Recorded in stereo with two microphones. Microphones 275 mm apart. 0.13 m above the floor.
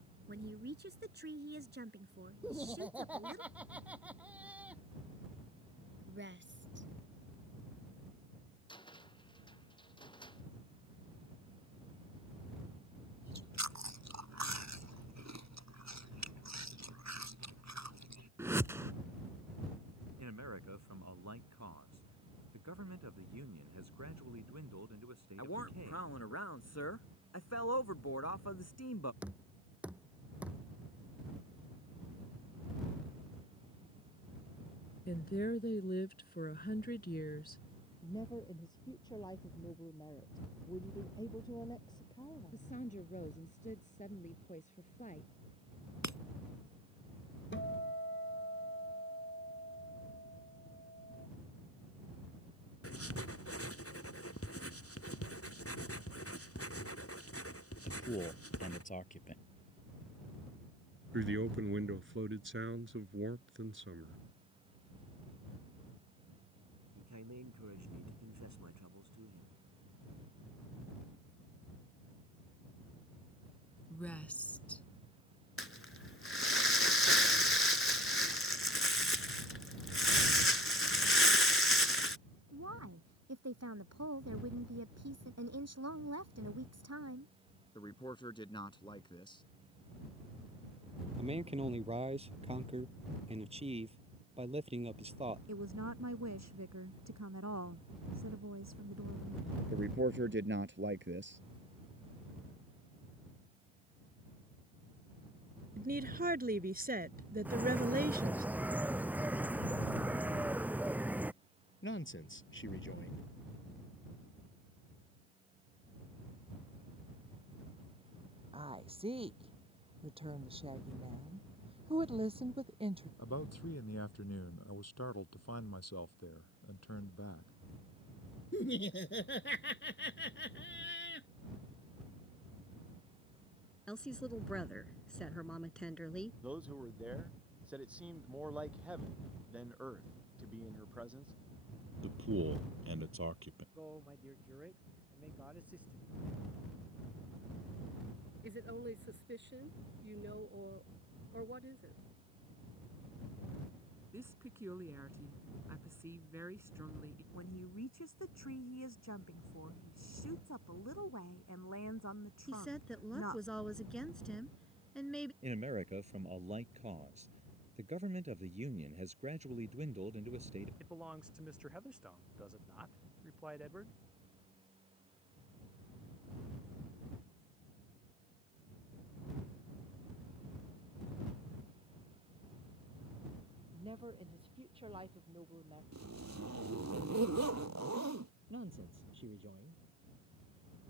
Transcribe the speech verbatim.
When he reaches the tree he is jumping for, he shoots up a little... Rest. In America, from a like cause, the government of the Union has gradually dwindled into a state I of decay. I weren't prowling around, sir. I fell overboard off of the steamboat. And there they lived for a hundred years. Never in his future life of noble merit would he be able to annex Sakawa. Cassandra rose and stood suddenly poised for flight. The pool and its occupant. Through the open window floated sounds of warmth and summer. He kindly encouraged me to confess my troubles to him. Rest. Why? If they found the pole, there wouldn't be a piece of an inch long left in a week's time. The reporter did not like this. A man can only rise, conquer, and achieve by lifting up his thought. It was not my wish, Vicar, to come at all, said a voice from the doorway. The reporter did not like this. It need hardly be said that the revelations... Nonsense, she rejoined. I see, returned the shaggy man, who had listened with interest. About three in the afternoon, I was startled to find myself there, and turned back. Elsie's little brother, said her mama tenderly. Those who were there said it seemed more like heaven than earth to be in her presence. The pool and its occupant. Go, my dear curate, and may God assist you. Is it only suspicion, you know, or, or what is it? This peculiarity I perceive very strongly. When he reaches the tree he is jumping for, he shoots up a little way and lands on the trunk. He said that luck Not was always against him, and maybe... In America, from a like cause, the government of the Union has gradually dwindled into a state of... It belongs to Mister Heatherstone, does it not? Replied Edward. Never in his future life of noble merit. Nonsense, she rejoined.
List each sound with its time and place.
0.3 s a woman speaking: 40° right (ahead or behind)
2.4 s laughter: 5° right (ahead or behind)
6.1 s a woman speaking: 40° right (ahead or behind)
8.7 s a cupboard door: 15° left (ahead or behind)
13.2 s chewing: 75° right (ahead or behind)
18.4 s a whoosh: 10° right (ahead or behind)
20.2 s a man speaking: 75° right (ahead or behind)
25.4 s a man speaking: 65° left (ahead or behind)
29.2 s knocking: 5° right (ahead or behind)
35.1 s a woman speaking: 35° left (ahead or behind)
38.0 s a woman speaking: 15° left (ahead or behind)
42.5 s a woman speaking: 25° left (ahead or behind)
46.0 s breaking glass: 75° left (ahead or behind)
47.5 s a guitar: 40° left (ahead or behind)
52.8 s writing: 55° left (ahead or behind)
57.8 s a man speaking: 30° left (ahead or behind)
61.1 s a man speaking: 45° right (ahead or behind)
67.0 s a man speaking: 80° right
73.9 s a woman speaking: 5° left (ahead or behind)
75.6 s crumpling: 50° left (ahead or behind)
82.5 s a woman speaking: 65° right (ahead or behind)
87.8 s a man speaking: 15° left (ahead or behind)
91.2 s a man speaking: 20° right (ahead or behind)
95.5 s a woman speaking: 70° right (ahead or behind)
99.7 s a man speaking: 45° right (ahead or behind)
105.8 s a woman speaking: 35° right (ahead or behind)
107.5 s a bird: 5° right (ahead or behind)
111.8 s a man speaking: 45° left (ahead or behind)
118.5 s a woman speaking: 20° right (ahead or behind)
123.2 s a man speaking: 65° left (ahead or behind)
128.5 s laughter: 45° left (ahead or behind)
133.9 s a woman speaking: 5° left (ahead or behind)
136.4 s a man speaking: 5° right (ahead or behind)
142.0 s a man speaking: 50° right (ahead or behind)
143.8 s a man speaking: 5° right (ahead or behind)
148.4 s a woman speaking: 40° right (ahead or behind)
154.1 s a woman speaking: 10° right (ahead or behind)
157.3 s a woman speaking: 70° left (ahead or behind)
162.5 s a woman speaking: centre (ahead or behind)
165.4 s a man speaking: 25° right (ahead or behind)
170.8 s a man speaking: 5° right (ahead or behind)
183.7 s a woman speaking: 20° right (ahead or behind)
185.9 s a zipper: 75° right (ahead or behind)
188.5 s a man speaking: 45° right (ahead or behind)